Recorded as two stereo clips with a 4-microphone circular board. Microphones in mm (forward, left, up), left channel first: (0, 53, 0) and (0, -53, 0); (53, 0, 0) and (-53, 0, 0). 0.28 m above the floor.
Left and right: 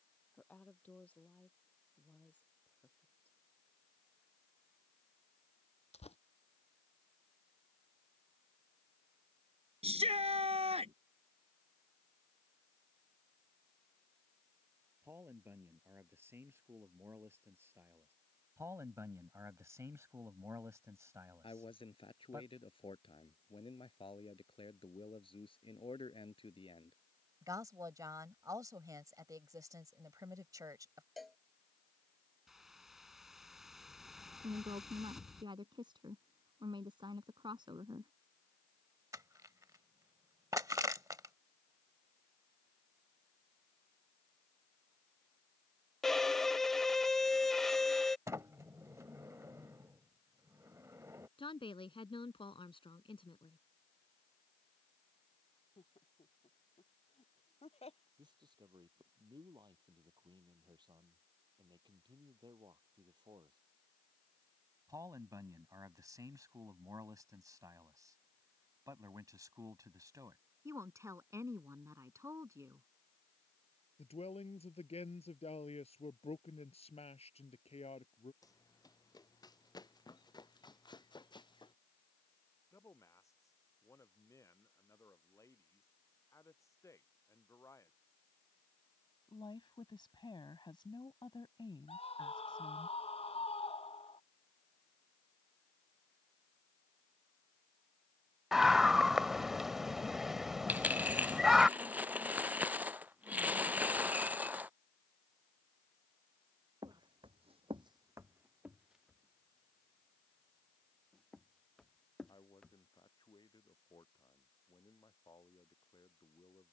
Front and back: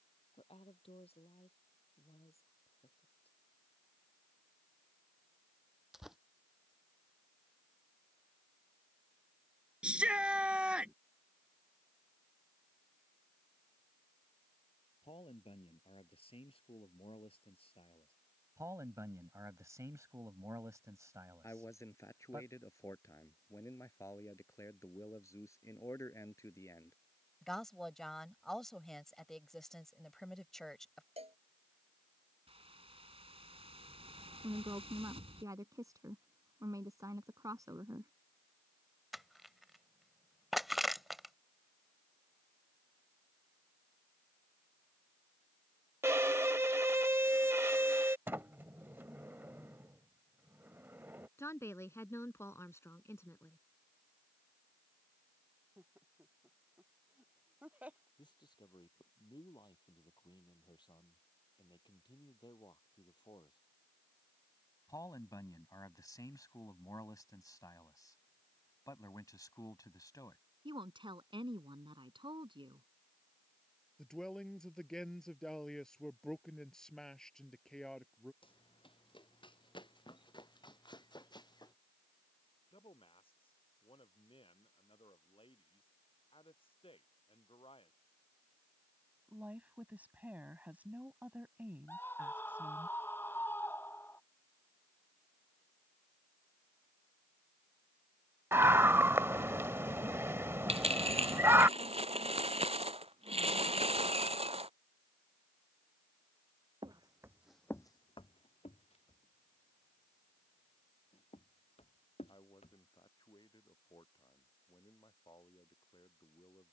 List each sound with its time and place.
0.3 s a woman speaking: 15° left
5.9 s tearing paper: 95° left
9.8 s a shout: 100° right
15.0 s a man speaking: 25° right
18.6 s a man speaking: 135° right
21.4 s a man speaking: 60° left
27.4 s a woman speaking: 85° right
31.2 s a cowbell: straight behind
32.5 s a whoosh: 175° right
34.4 s a woman speaking: 125° right
39.1 s crushing: 90° right
46.0 s a violin: 175° left
48.3 s a sliding door: 125° right
51.4 s a woman speaking: 60° left
55.8 s laughter: 105° left
58.2 s a man speaking: 45° right
64.9 s a man speaking: 45° right
70.7 s a woman speaking: 150° right
74.0 s a man speaking: 85° left
78.4 s running footsteps: 35° left; by 81.8 s 45° left
82.7 s a man speaking: 30° left
89.3 s a woman speaking: 110° left
91.9 s a scream: 70° left
98.5 s a scream: 170° right
100.7 s a dropped coin: 165° right
106.8 s footsteps: 135° right; by 112.8 s 10° left
112.3 s a man speaking: 45° left